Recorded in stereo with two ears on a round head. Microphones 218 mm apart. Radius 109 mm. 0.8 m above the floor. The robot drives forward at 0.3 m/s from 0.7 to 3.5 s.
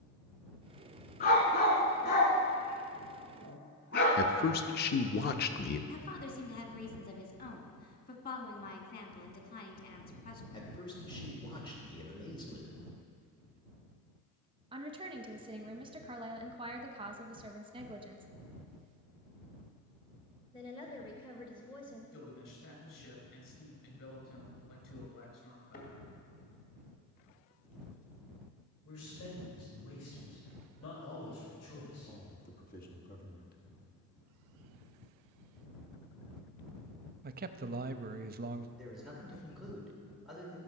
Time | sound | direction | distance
1.2 | a dog barking | 40° left (ahead or behind) | 3 m
4.2 | a man speaking | 45° left (ahead or behind) | 0.6 m
5.9 | a woman speaking | 40° left (ahead or behind) | 1.6 m
10.5 | a man speaking | 20° left (ahead or behind) | 3 m
14.7 | a woman speaking | 20° right (ahead or behind) | 0.8 m
20.5 | a woman speaking | 20° left (ahead or behind) | 1.0 m
22.1 | a man speaking | 60° left (ahead or behind) | 4 m
25.7 | a thud | 40° left (ahead or behind) | 2 m
28.9 | a man speaking | 70° left (ahead or behind) | 4 m
32.1 | a man speaking | 40° left (ahead or behind) | 1.5 m
37.2 | a man speaking | 40° right (ahead or behind) | 0.5 m
38.8 | a man speaking | centre (ahead or behind) | 3.5 m